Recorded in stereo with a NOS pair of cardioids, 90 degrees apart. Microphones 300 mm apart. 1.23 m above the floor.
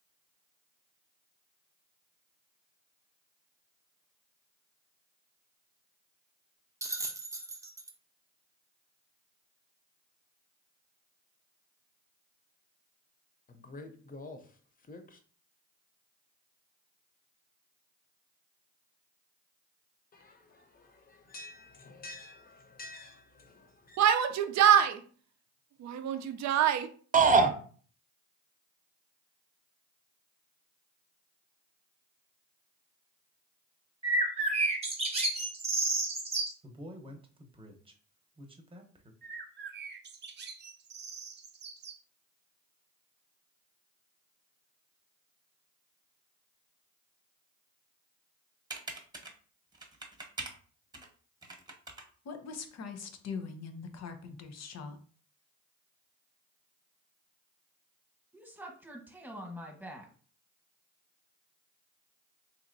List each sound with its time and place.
6.8 s a bell: 10° right, 0.6 m
13.5 s a man speaking: 30° left, 0.6 m
20.1 s a bell: 35° left, 0.6 m
24.0 s a shout: 70° right, 0.5 m
27.1 s a shout: 25° right, 0.7 m
34.0 s a bird: 20° right, 0.9 m
36.6 s a man speaking: 20° right, 0.8 m
39.2 s a bird: 35° right, 0.6 m
48.7 s typing on a keyboard: 15° right, 0.9 m
52.2 s a woman speaking: 60° left, 0.7 m
58.3 s a woman speaking: 5° right, 1.1 m